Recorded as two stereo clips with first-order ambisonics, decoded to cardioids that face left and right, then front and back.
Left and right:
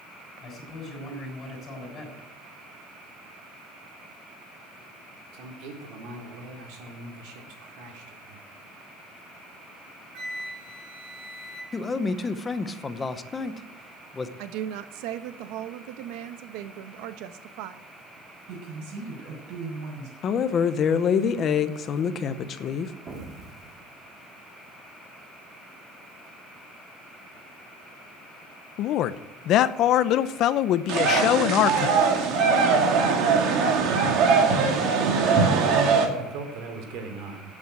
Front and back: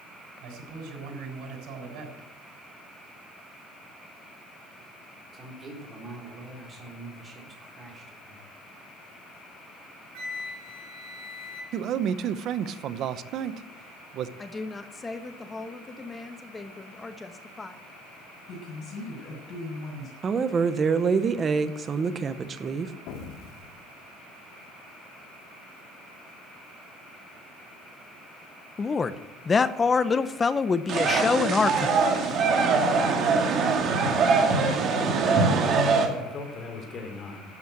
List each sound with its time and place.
0.4 s a man speaking: 155° left, 6.5 m
5.3 s a man speaking: 110° right, 4 m
10.2 s a flute: 145° right, 2 m
11.7 s a man speaking: 155° left, 0.8 m
14.4 s a woman speaking: 75° right, 1.0 m
18.5 s a woman speaking: 60° right, 7 m
20.2 s a woman speaking: 125° left, 0.8 m
23.1 s an explosion: 25° right, 2 m
28.8 s a man speaking: 70° left, 0.6 m
30.9 s a bird: 125° right, 2.5 m
36.2 s a man speaking: 60° right, 3 m